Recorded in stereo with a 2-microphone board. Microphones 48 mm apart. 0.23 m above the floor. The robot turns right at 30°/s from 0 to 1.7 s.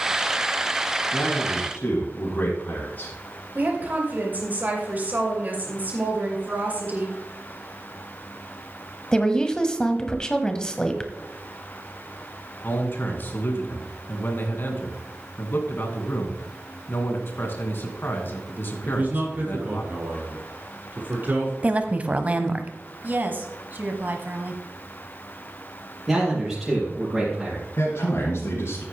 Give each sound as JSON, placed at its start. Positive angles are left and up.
{"t": 1.1, "sound": "a man speaking", "side_deg": 30, "distance_m": 3.5}
{"t": 3.5, "sound": "a woman speaking", "side_deg": -35, "distance_m": 5.5}
{"t": 9.1, "sound": "a woman speaking", "side_deg": 15, "distance_m": 1.3}
{"t": 12.6, "sound": "a man speaking", "side_deg": 50, "distance_m": 2.5}
{"t": 18.8, "sound": "a man speaking", "side_deg": -40, "distance_m": 6.0}
{"t": 21.6, "sound": "a woman speaking", "side_deg": -30, "distance_m": 1.1}
{"t": 23.0, "sound": "a woman speaking", "side_deg": -40, "distance_m": 1.8}
{"t": 26.1, "sound": "a man speaking", "side_deg": -5, "distance_m": 5.0}
{"t": 27.8, "sound": "a man speaking", "side_deg": 65, "distance_m": 3.5}